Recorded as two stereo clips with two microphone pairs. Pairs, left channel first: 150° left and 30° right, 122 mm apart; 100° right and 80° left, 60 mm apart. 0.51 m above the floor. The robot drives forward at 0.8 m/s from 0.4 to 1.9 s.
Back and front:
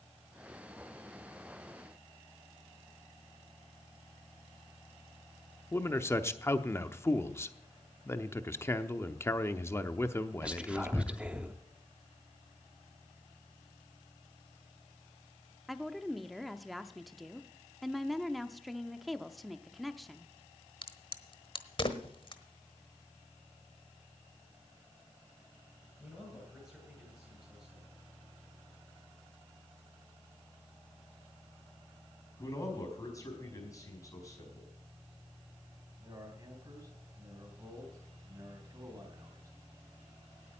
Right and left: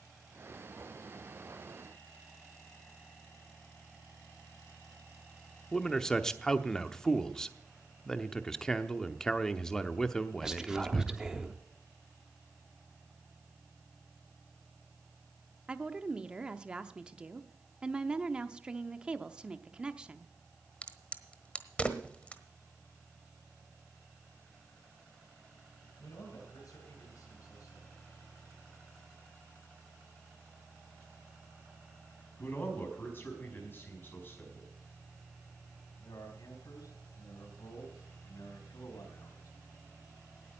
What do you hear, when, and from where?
5.7 s a man speaking: 175° right, 0.8 m
10.4 s whispering: 35° left, 0.7 m
15.7 s a woman speaking: 65° left, 0.7 m
20.8 s a crack: 170° right, 1.1 m
26.0 s a man speaking: 115° right, 9.5 m
32.4 s a man speaking: 150° right, 5 m
36.0 s a man speaking: 95° right, 3.5 m